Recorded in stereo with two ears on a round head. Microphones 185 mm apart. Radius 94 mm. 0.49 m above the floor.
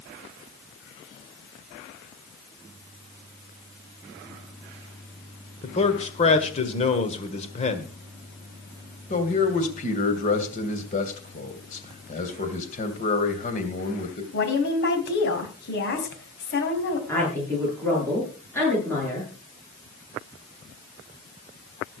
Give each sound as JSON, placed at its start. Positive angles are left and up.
{"t": 5.6, "sound": "a man speaking", "side_deg": 35, "distance_m": 1.5}
{"t": 9.1, "sound": "a man speaking", "side_deg": 35, "distance_m": 2.5}
{"t": 14.3, "sound": "a woman speaking", "side_deg": 55, "distance_m": 3.5}
{"t": 17.1, "sound": "a woman speaking", "side_deg": 10, "distance_m": 9.0}